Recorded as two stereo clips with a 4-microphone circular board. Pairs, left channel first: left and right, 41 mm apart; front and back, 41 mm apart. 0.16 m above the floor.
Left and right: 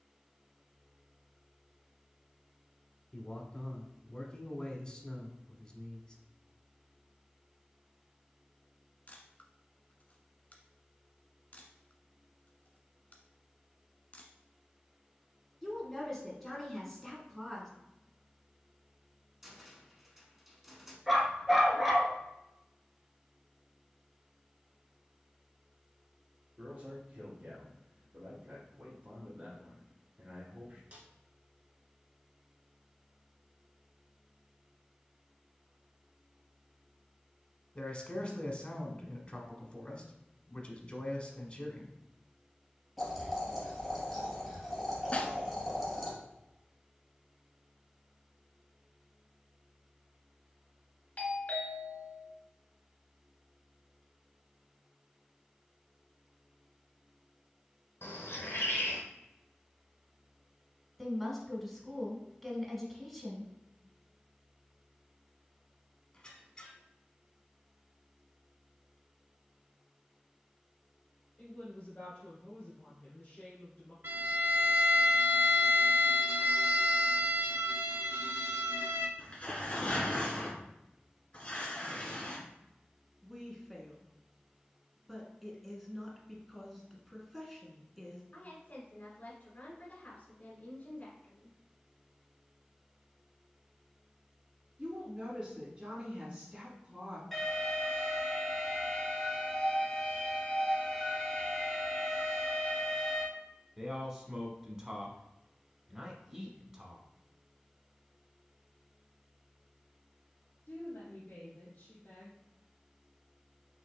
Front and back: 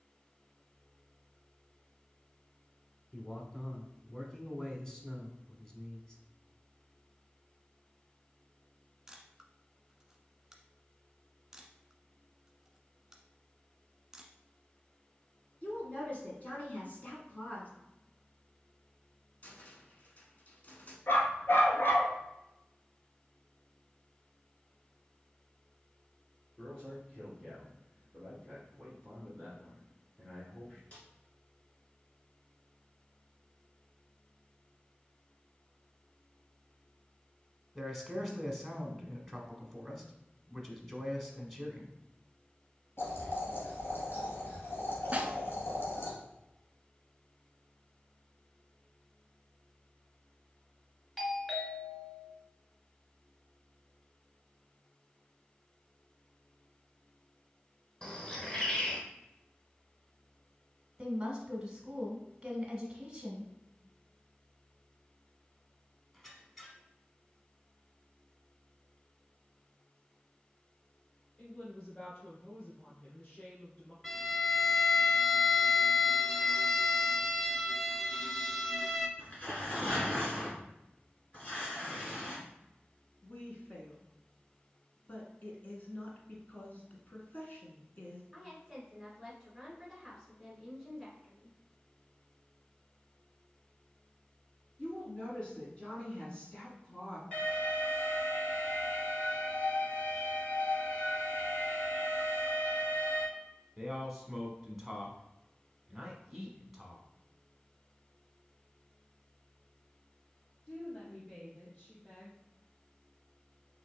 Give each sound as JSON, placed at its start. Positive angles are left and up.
{"t": 3.1, "sound": "a man speaking", "azimuth_deg": 50, "distance_m": 1.1}
{"t": 9.1, "sound": "a camera shutter", "azimuth_deg": 105, "distance_m": 1.3}
{"t": 15.6, "sound": "a woman speaking", "azimuth_deg": 0, "distance_m": 1.8}
{"t": 19.4, "sound": "a cupboard door", "azimuth_deg": -5, "distance_m": 1.0}
{"t": 21.1, "sound": "a dog barking", "azimuth_deg": -5, "distance_m": 1.1}
{"t": 26.6, "sound": "a man speaking", "azimuth_deg": -80, "distance_m": 2.0}
{"t": 30.9, "sound": "a snare drum", "azimuth_deg": -50, "distance_m": 1.7}
{"t": 37.8, "sound": "a man speaking", "azimuth_deg": 80, "distance_m": 1.1}
{"t": 43.0, "sound": "boiling", "azimuth_deg": -5, "distance_m": 2.0}
{"t": 45.1, "sound": "a snare drum", "azimuth_deg": 135, "distance_m": 0.6}
{"t": 51.2, "sound": "a doorbell", "azimuth_deg": 75, "distance_m": 1.8}
{"t": 58.0, "sound": "a bird", "azimuth_deg": 75, "distance_m": 1.1}
{"t": 61.0, "sound": "a woman speaking", "azimuth_deg": -170, "distance_m": 1.0}
{"t": 66.1, "sound": "a squeak", "azimuth_deg": 70, "distance_m": 0.9}
{"t": 71.4, "sound": "a woman speaking", "azimuth_deg": 55, "distance_m": 2.0}
{"t": 74.0, "sound": "a violin", "azimuth_deg": -85, "distance_m": 0.5}
{"t": 79.2, "sound": "tearing paper", "azimuth_deg": 40, "distance_m": 2.0}
{"t": 83.2, "sound": "a woman speaking", "azimuth_deg": -5, "distance_m": 1.5}
{"t": 88.3, "sound": "a woman speaking", "azimuth_deg": 70, "distance_m": 1.4}
{"t": 94.8, "sound": "a woman speaking", "azimuth_deg": -45, "distance_m": 1.7}
{"t": 97.3, "sound": "an alarm", "azimuth_deg": 5, "distance_m": 1.8}
{"t": 103.8, "sound": "a man speaking", "azimuth_deg": -95, "distance_m": 1.0}
{"t": 110.7, "sound": "a woman speaking", "azimuth_deg": 55, "distance_m": 2.5}